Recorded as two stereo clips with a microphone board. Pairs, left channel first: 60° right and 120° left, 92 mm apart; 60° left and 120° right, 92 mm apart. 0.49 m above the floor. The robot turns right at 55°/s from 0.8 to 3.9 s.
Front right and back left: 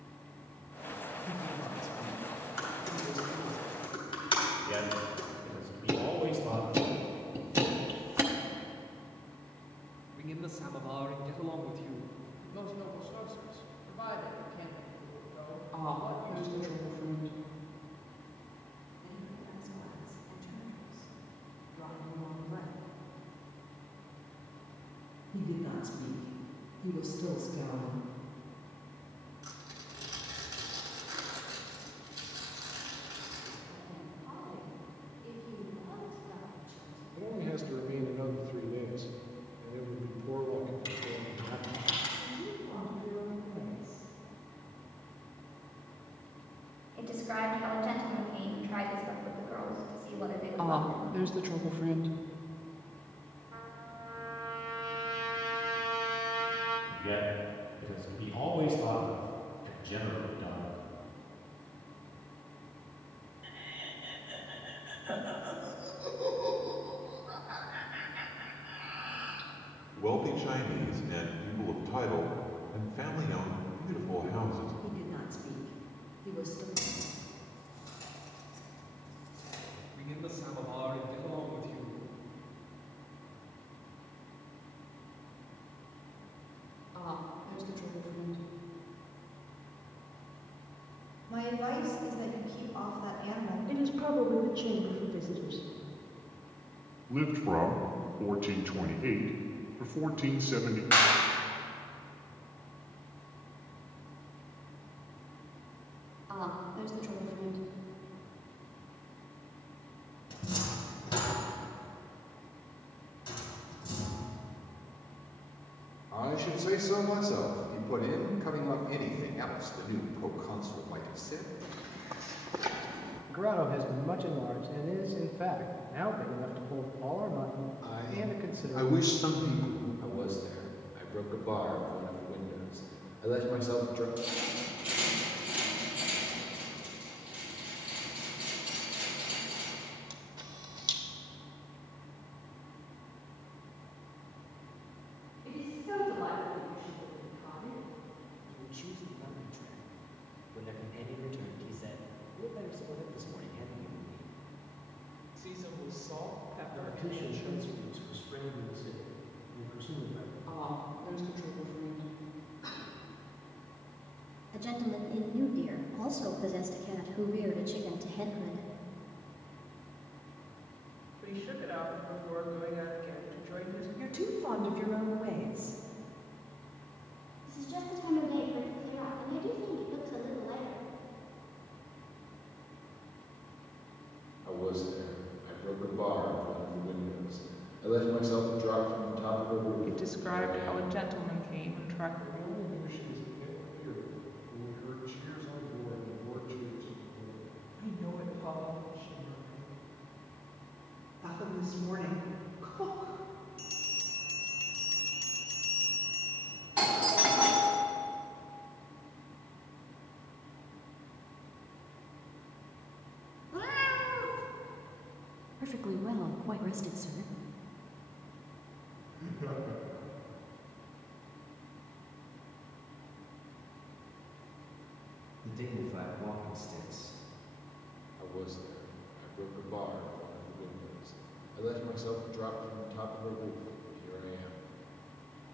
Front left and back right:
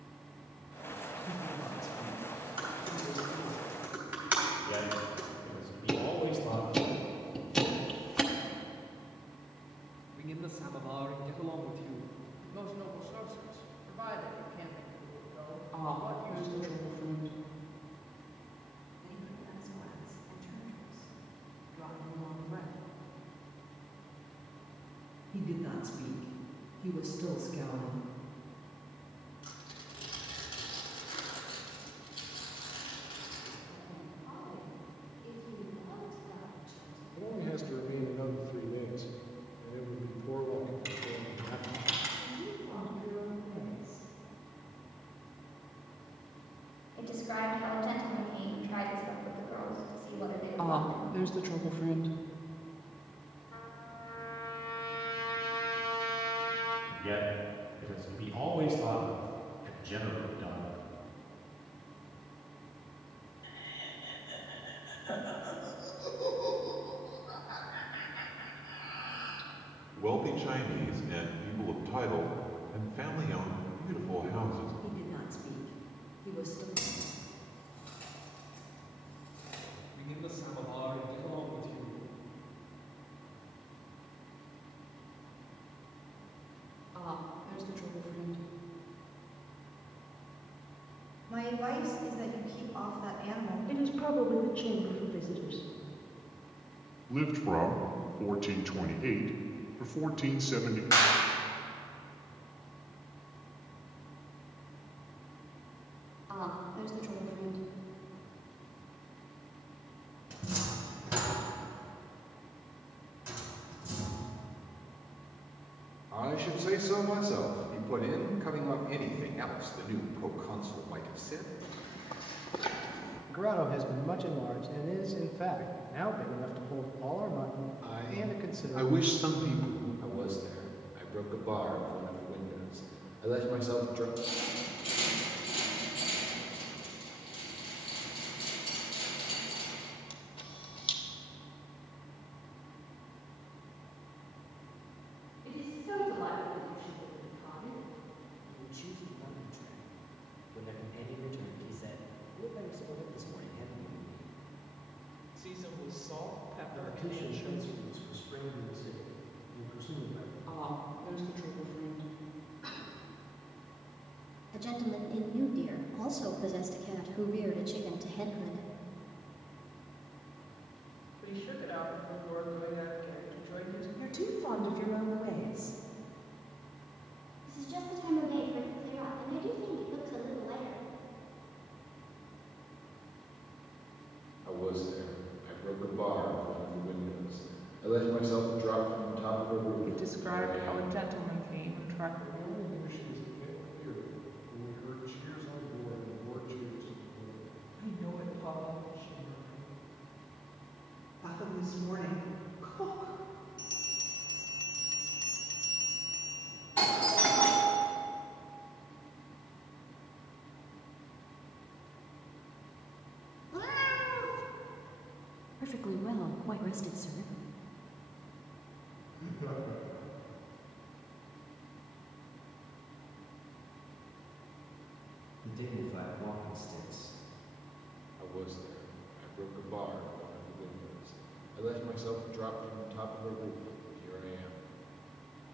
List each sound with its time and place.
1.3 s a woman speaking: 60° right, 1.8 m; by 3.6 s 65° left, 1.8 m
2.6 s typing on a keyboard: 125° right, 1.8 m; by 5.3 s 50° right, 1.8 m
4.5 s a man speaking: 65° left, 1.9 m
5.9 s ticking: 140° left, 0.8 m
10.2 s a man speaking: 165° right, 0.7 m
12.4 s a woman speaking: 65° right, 1.6 m
15.7 s a woman speaking: straight ahead, 2 m
19.0 s a woman speaking: 25° right, 2.5 m
25.3 s a woman speaking: 50° right, 3.5 m
29.4 s tearing paper: 70° left, 1.2 m
33.7 s a woman speaking: 55° left, 2 m
37.2 s a man speaking: 95° left, 1.0 m
40.9 s writing: 70° right, 1.9 m
42.2 s a woman speaking: 50° right, 3 m
46.9 s a woman speaking: 45° left, 3 m
50.6 s a woman speaking: 85° left, 0.7 m
53.5 s a trumpet: 85° left, 1.4 m
56.9 s a man speaking: 50° right, 2.5 m
63.4 s laughter: 55° left, 1.3 m
70.0 s a man speaking: 75° right, 1.2 m
74.8 s a woman speaking: 5° left, 1.9 m
76.8 s scissors: 10° right, 2.0 m
80.0 s a man speaking: 60° left, 2 m
86.9 s a woman speaking: 40° right, 1.9 m
91.3 s a woman speaking: 45° right, 2.5 m
93.7 s a woman speaking: 130° left, 1.1 m
97.1 s a man speaking: 150° left, 0.7 m
100.9 s a clap: 10° left, 2.5 m
106.3 s a woman speaking: 175° right, 1.5 m
110.3 s a cupboard door: 55° right, 2.0 m
116.1 s a man speaking: 60° right, 1.1 m
121.6 s footsteps: 50° left, 1.9 m; by 123.2 s 110° left, 0.8 m
123.3 s a man speaking: 130° left, 0.7 m
127.8 s a man speaking: 55° right, 1.0 m
130.0 s a man speaking: 90° right, 1.2 m
134.2 s a rattle: 45° left, 2.5 m
140.1 s a camera shutter: 75° left, 0.6 m
145.4 s a woman speaking: 5° left, 3 m
148.5 s a man speaking: 10° left, 1.7 m
155.4 s a woman speaking: 160° left, 1.2 m
156.7 s a man speaking: 10° left, 3.5 m
160.5 s a woman speaking: 15° right, 3 m
162.6 s a cough: 25° right, 1.7 m
164.5 s a woman speaking: 160° left, 0.9 m
171.2 s a woman speaking: 60° left, 1.7 m
174.0 s a woman speaking: 60° left, 1.4 m
177.5 s a woman speaking: 85° right, 1.3 m
184.4 s a man speaking: 10° right, 3.5 m
189.8 s a woman speaking: 140° right, 0.7 m
192.2 s a man speaking: 5° left, 2 m
197.8 s a woman speaking: straight ahead, 2.5 m
201.2 s a woman speaking: 70° left, 1.3 m
203.6 s a bell: 100° left, 1.0 m
206.8 s a doorbell: 75° left, 1.8 m
213.5 s a cat meowing: 10° left, 1.0 m
215.6 s a woman speaking: 95° left, 0.7 m
219.1 s laughter: 80° left, 2.5 m
225.4 s a man speaking: 75° left, 2.5 m
228.2 s a man speaking: 55° right, 1.2 m